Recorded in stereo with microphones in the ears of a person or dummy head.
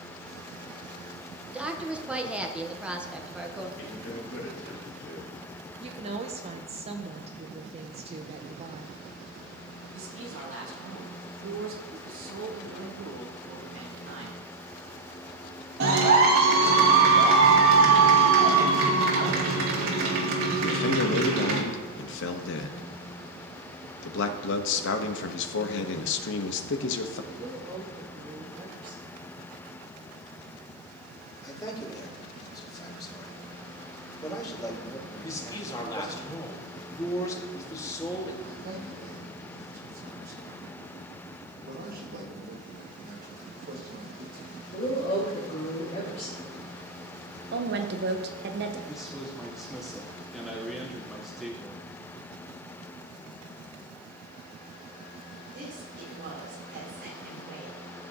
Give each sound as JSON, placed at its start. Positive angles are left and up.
{"t": 1.5, "sound": "a woman speaking", "side_deg": -5, "distance_m": 0.8}
{"t": 3.8, "sound": "a man speaking", "side_deg": 60, "distance_m": 3.0}
{"t": 5.8, "sound": "a woman speaking", "side_deg": -35, "distance_m": 0.8}
{"t": 9.9, "sound": "a man speaking", "side_deg": -70, "distance_m": 1.8}
{"t": 15.8, "sound": "a clap", "side_deg": -75, "distance_m": 2.0}
{"t": 20.6, "sound": "a man speaking", "side_deg": 80, "distance_m": 0.9}
{"t": 27.3, "sound": "a woman speaking", "side_deg": -30, "distance_m": 1.9}
{"t": 31.4, "sound": "a man speaking", "side_deg": 30, "distance_m": 2.5}
{"t": 35.2, "sound": "a man speaking", "side_deg": 25, "distance_m": 1.6}
{"t": 38.4, "sound": "a man speaking", "side_deg": -55, "distance_m": 1.5}
{"t": 44.7, "sound": "a woman speaking", "side_deg": 35, "distance_m": 3.5}
{"t": 47.5, "sound": "a woman speaking", "side_deg": -55, "distance_m": 0.9}
{"t": 48.9, "sound": "a man speaking", "side_deg": -5, "distance_m": 0.7}
{"t": 55.5, "sound": "a woman speaking", "side_deg": -65, "distance_m": 3.0}